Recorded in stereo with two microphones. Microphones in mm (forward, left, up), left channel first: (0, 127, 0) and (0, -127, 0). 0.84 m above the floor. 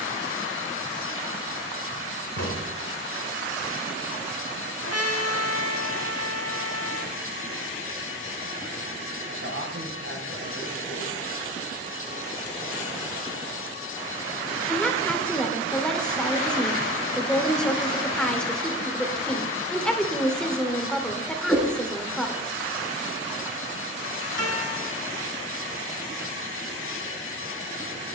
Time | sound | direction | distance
2.4 | a crack | 75° left (ahead or behind) | 3 m
4.8 | a trumpet | 65° left (ahead or behind) | 1.5 m
9.3 | a man speaking | 55° right (ahead or behind) | 5 m
14.7 | a woman speaking | 5° left (ahead or behind) | 2.5 m
21.5 | a whoosh | 5° left (ahead or behind) | 7 m
24.4 | a guitar | 90° right | 5 m